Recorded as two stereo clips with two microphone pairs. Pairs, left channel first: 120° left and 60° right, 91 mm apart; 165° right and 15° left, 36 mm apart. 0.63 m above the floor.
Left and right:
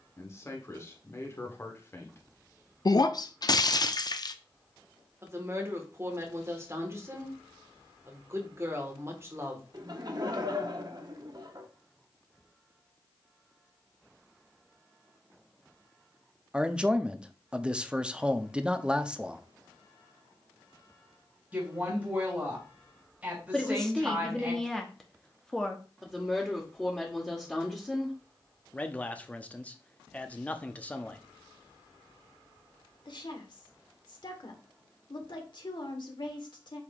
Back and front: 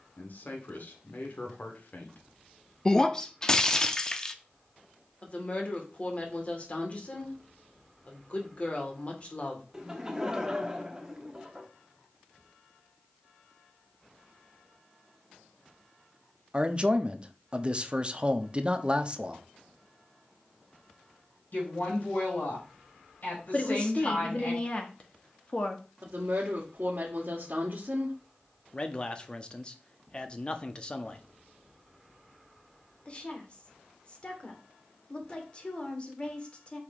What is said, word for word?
and Cyprus made her heart faint. Whoops! Of the murder of poor Mademoiselle Stangerson? A good girl, much loved. Our enjoyment of this first home did not last long. Give one boil up at the but same it was time. Even in the act. For of the murder of poor Mademoiselle Stangerson? Red glass, for instance, adds nothing to sunlight. The shafts, stuck up, looked like two arms raised to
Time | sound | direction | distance
0.2 | a man speaking | 175° left | 1.6 m
2.9 | breaking glass | 130° left | 0.5 m
5.2 | a woman speaking | 120° right | 2.0 m
9.7 | laughter | 50° right | 1.2 m
16.5 | a man speaking | 15° left | 0.6 m
21.5 | a woman speaking | 135° right | 3.5 m
23.5 | a woman speaking | 165° right | 1.2 m
26.0 | a woman speaking | 45° left | 1.5 m
28.7 | a man speaking | 170° left | 0.8 m
33.0 | a woman speaking | 140° left | 1.8 m